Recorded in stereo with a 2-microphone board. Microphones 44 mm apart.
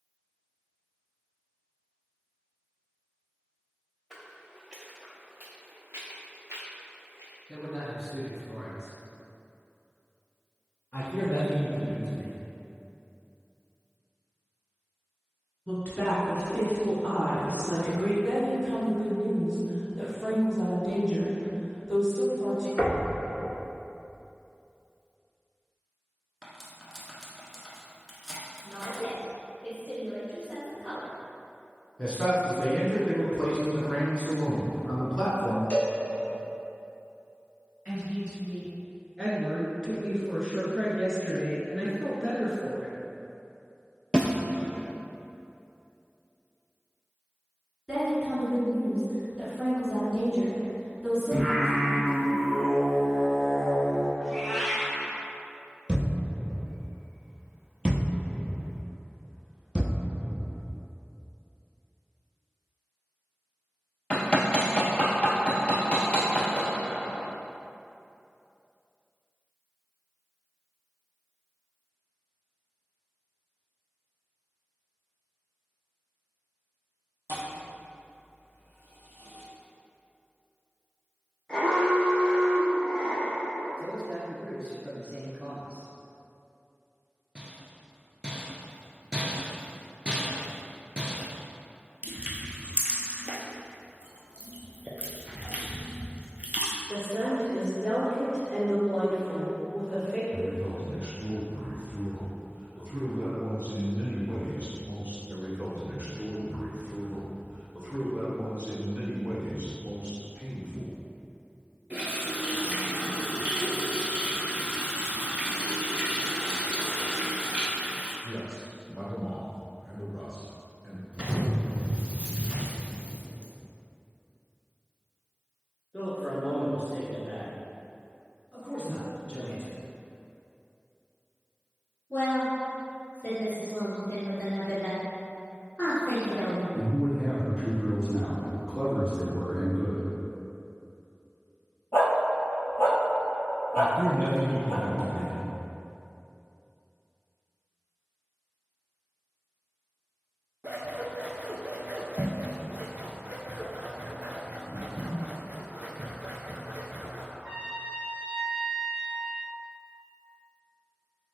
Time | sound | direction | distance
4.1 | footsteps | 5° right (ahead or behind) | 1.3 m
7.5 | a man speaking | 10° left (ahead or behind) | 1.7 m
10.9 | a man speaking | 35° left (ahead or behind) | 1.3 m
15.7 | a woman speaking | 20° left (ahead or behind) | 1.1 m
18.2 | a woman speaking | 10° left (ahead or behind) | 1.4 m
22.8 | knocking | 30° left (ahead or behind) | 1.3 m
26.4 | cutlery clinking | 5° left (ahead or behind) | 0.9 m
28.6 | a woman speaking | 20° right (ahead or behind) | 1.6 m
32.0 | a man speaking | 25° left (ahead or behind) | 1.1 m
35.7 | a cowbell | 35° left (ahead or behind) | 1.6 m
37.9 | a woman speaking | 25° right (ahead or behind) | 1.9 m
39.2 | a woman speaking | 15° right (ahead or behind) | 1.2 m
44.1 | a snare drum | 15° left (ahead or behind) | 1.0 m
47.9 | a woman speaking | 15° right (ahead or behind) | 1.4 m
51.3 | singing | 5° left (ahead or behind) | 0.9 m
54.2 | a cat meowing | 5° left (ahead or behind) | 0.6 m
55.9 | a thud | 20° right (ahead or behind) | 0.9 m
64.1 | hammering | 30° left (ahead or behind) | 1.2 m
77.3 | a thud | 60° right (ahead or behind) | 1.1 m
81.5 | an alarm | 15° left (ahead or behind) | 1.4 m
83.8 | a man speaking | 10° left (ahead or behind) | 1.6 m
87.3 | a rattle | 20° right (ahead or behind) | 0.7 m
92.0 | crushing | 35° right (ahead or behind) | 0.7 m
96.9 | a woman speaking | 5° right (ahead or behind) | 1.9 m
100.3 | a man speaking | 30° right (ahead or behind) | 1.8 m
105.3 | a man speaking | 35° right (ahead or behind) | 1.7 m
111.9 | a running tap | 30° right (ahead or behind) | 1.3 m
118.2 | a man speaking | 10° left (ahead or behind) | 1.3 m
121.1 | an explosion | 25° right (ahead or behind) | 0.6 m
125.9 | a man speaking | 30° left (ahead or behind) | 1.3 m
128.5 | a man speaking | 25° right (ahead or behind) | 2.0 m
132.1 | a woman speaking | 25° left (ahead or behind) | 1.3 m
136.7 | a man speaking | 5° left (ahead or behind) | 1.5 m
141.9 | a dog barking | 60° left (ahead or behind) | 1.1 m
143.8 | a man speaking | 10° left (ahead or behind) | 1.7 m
150.6 | scissors | 40° right (ahead or behind) | 0.5 m
157.3 | a trumpet | 45° right (ahead or behind) | 1.4 m